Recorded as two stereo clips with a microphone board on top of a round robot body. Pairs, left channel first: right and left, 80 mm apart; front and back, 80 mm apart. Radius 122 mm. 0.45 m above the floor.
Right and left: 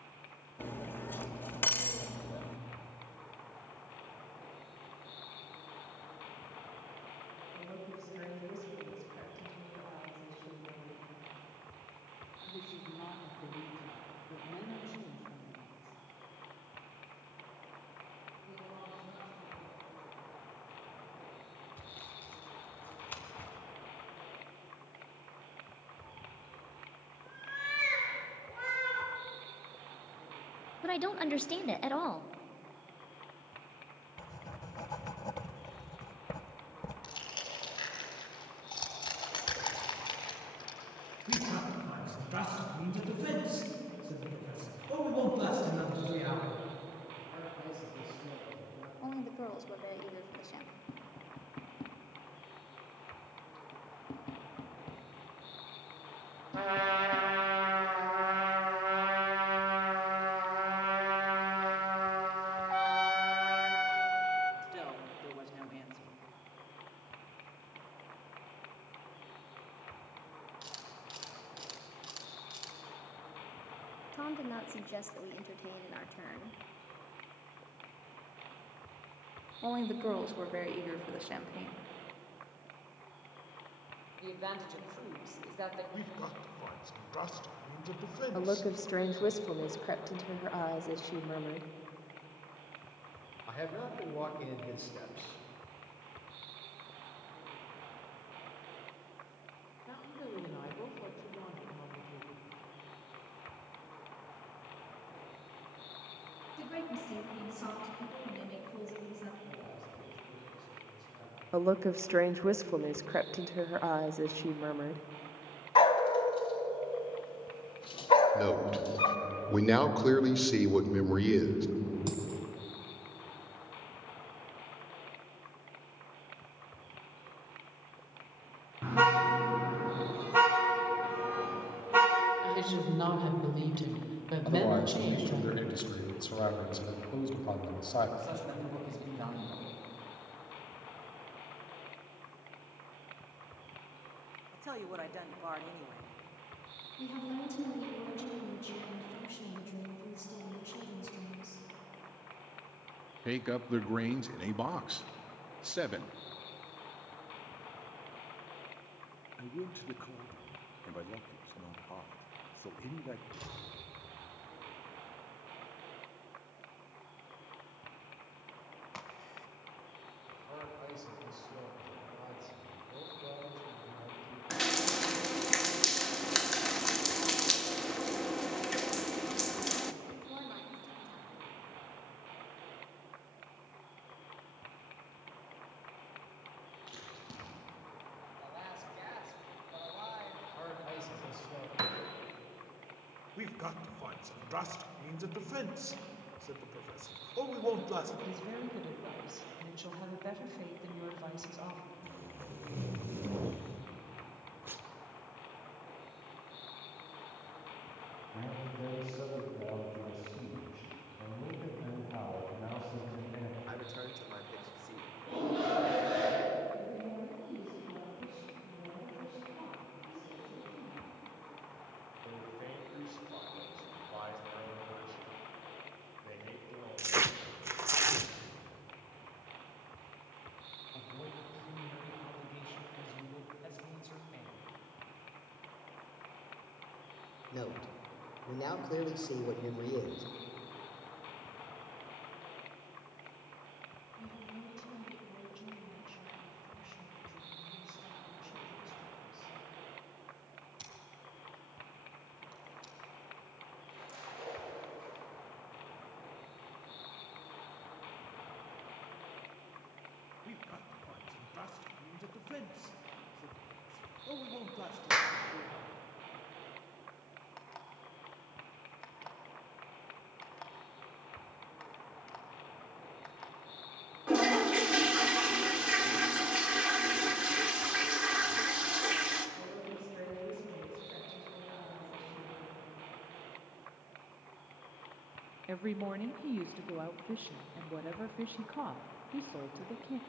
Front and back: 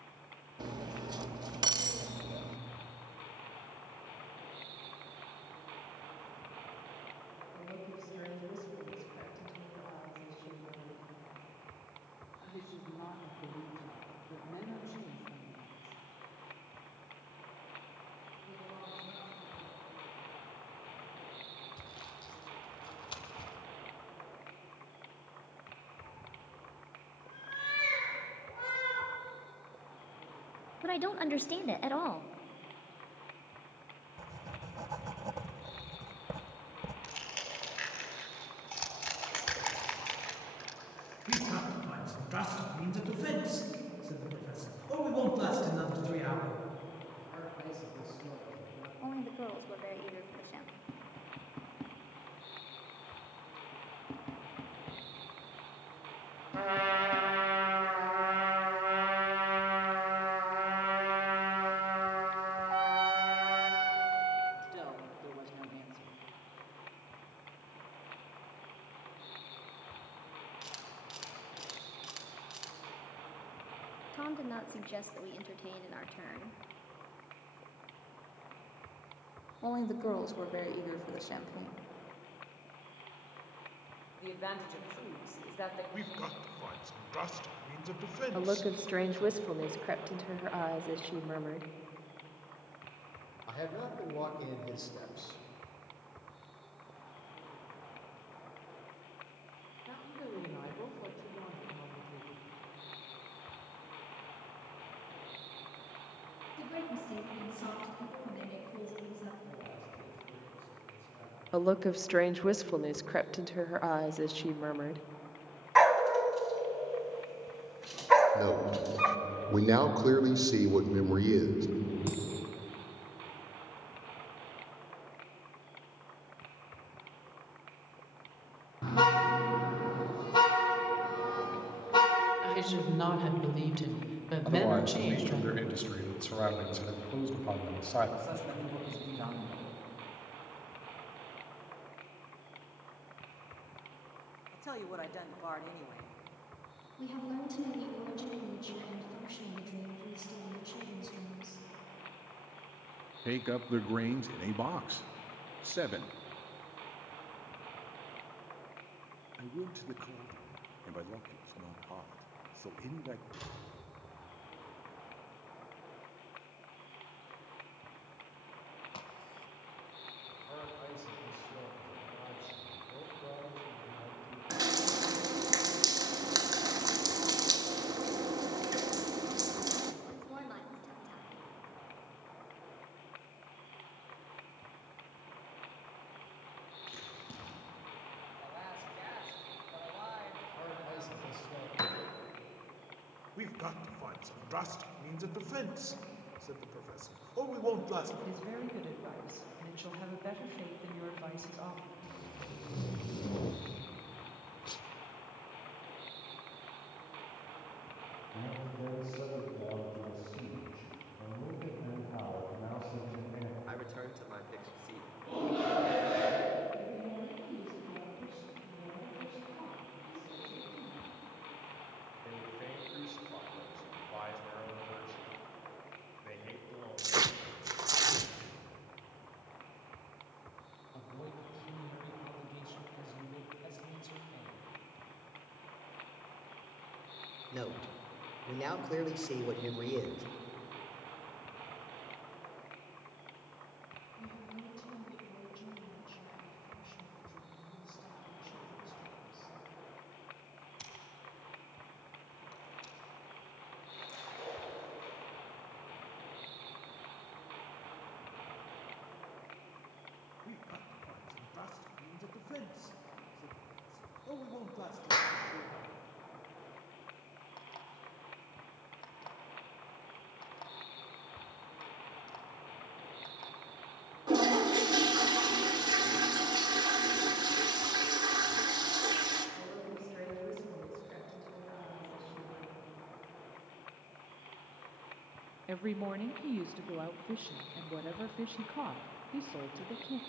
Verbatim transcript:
And what gives strength to this release? Practitioner realization of this is not a belief type, but men are changed by means. But I don't understand it at all. These sacrifices are drastic means of defense, said the professor. But we won't last another three hours. Our fights have been slow, but only the girls were very eager for the sample. Still, there was no answer. Tom did not suggest that we entertain in our turn. Only the girls were very eager for the champagne. The advantage of truce is that the... We've got to find some drastic means of defense. A look of strange wistfulness crept into her eyes as she murmured, I have not been walking in his steps. Fountain Billy and I both like to wander among the blue green. Did great mistake being soft to people when they make fools of themselves? Oh, I was a kid pushing certain stuff. A look of strange wistfulness crept into her eyes as she murmured, Note, we now clearly see what memory is. I should not have believed him, but men are changed. Otherwise, the nature of their industry and its surroundings had imposed upon them silence. The suspect work is begun, though. I'll tell you what I done to Bart anyway. We have learned to know the origin, nature, and function of the dream through the study of children's dreams. Take up the grains in a box. Seven. I went to the cauldron, and by luck it was not hot. So in that... The hard ice of this slope is a godsend. Both brothers were delighted to attend. Four miles downtown. The last gasp, but alive. Hard ice of this slope. We've got to find some drastic means of defense, said the professor, or we won't last. It is very good advice, and it shall have a better fate than your advice has offered. Franklin then settled down to a siege, and Lincoln and Howard now sent him ahead. I returned to my vacant seat. Every morning he used to run first to warm the first car, he said to the king. They would fain crucify those who despise their own virtue. They hate the lonely. Avoid the pecuniary obligation as you would pestilence or famine. Note, we now clearly see what memory is. We have learned to know the origin, nature, and function of the dream through the study of children's dreams. We've got to find some drastic means of defense, said the professor, or we won't last another three hours. Strange wistfulness crept into her eyes as she murmured. Every morning he used to go out fishing, and whatever fish he caught, he sold to the king.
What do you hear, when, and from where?
0.6 s cutlery clinking: 155° right, 1.2 m
7.5 s a woman speaking: 45° left, 5.5 m
12.4 s a woman speaking: 45° right, 2 m
18.5 s a woman speaking: 100° left, 7 m
21.8 s sawing: 20° right, 1.3 m
26.0 s a cat meowing: 10° left, 6.5 m
30.8 s a woman speaking: 35° right, 1.0 m
34.2 s writing: 135° right, 0.7 m
37.0 s crushing: 70° right, 4 m
41.3 s a man speaking: 95° left, 8 m
47.1 s a man speaking: 80° left, 6 m
49.0 s a woman speaking: 60° right, 1.4 m
50.9 s tapping: 90° right, 0.9 m
56.5 s a trumpet: 120° left, 4 m
62.7 s a trumpet: 175° right, 0.9 m
64.6 s a woman speaking: 170° left, 1.7 m
70.6 s a camera shutter: 95° left, 3 m
74.1 s a woman speaking: 55° right, 1.0 m
79.6 s a woman speaking: 20° left, 1.4 m
84.2 s a woman speaking: 60° left, 2.5 m
85.9 s a man speaking: 85° right, 1.7 m
88.3 s a woman speaking: 110° right, 1.3 m
93.5 s a man speaking: 25° right, 3 m
99.9 s a woman speaking: 40° right, 2 m
106.6 s a woman speaking: straight ahead, 8.5 m
109.4 s a man speaking: 65° left, 10 m
111.5 s a woman speaking: 95° left, 0.8 m
115.8 s a dog barking: 90° right, 1.2 m
118.3 s a man speaking: straight behind, 1.9 m
122.1 s a dropped coin: 115° left, 1.9 m
128.8 s a car horn: 25° left, 4 m
132.4 s a woman speaking: 90° left, 3 m
134.4 s a man speaking: 75° right, 2.5 m
138.2 s a man speaking: 125° left, 4 m
144.5 s a man speaking: 45° left, 1.4 m
147.0 s a woman speaking: 30° right, 6 m
153.2 s a man speaking: 155° left, 0.7 m
159.4 s a man speaking: 140° right, 0.9 m
163.3 s a door slam: 85° left, 5.5 m
168.9 s a crack: 5° right, 0.9 m
170.3 s a man speaking: 60° left, 4 m
174.5 s dripping: 175° right, 1.4 m
180.0 s a woman speaking: 85° left, 4 m
186.9 s a crack: 65° left, 7.5 m
188.3 s a woman speaking: 115° left, 4 m
190.4 s a man speaking: 15° right, 3.5 m
191.8 s a piano: 50° left, 2 m
193.4 s a man speaking: 135° left, 2 m
198.2 s a woman speaking: 115° left, 3 m
202.0 s tape being pulled: 25° left, 0.8 m
208.3 s a man speaking: straight ahead, 4 m
213.7 s a man speaking: 105° left, 2 m
215.2 s a shout: 80° left, 6 m
216.7 s a woman speaking: 70° left, 9.5 m
222.2 s a man speaking: 80° left, 3.5 m
227.0 s tearing paper: 145° left, 0.9 m
230.9 s a man speaking: 20° right, 3.5 m
237.5 s a man speaking: 95° right, 2.5 m
244.2 s a woman speaking: 10° left, 4.5 m
250.8 s scissors: 80° left, 3.5 m
253.9 s a splash: 75° left, 8.5 m
260.4 s a man speaking: 10° left, 1.6 m
265.1 s a clap: 10° left, 2.5 m
267.6 s an alarm clock: 15° right, 1.9 m
274.3 s a toilet flushing: 160° left, 1.9 m
279.6 s a woman speaking: 80° left, 8.5 m
285.7 s a woman speaking: 135° left, 0.9 m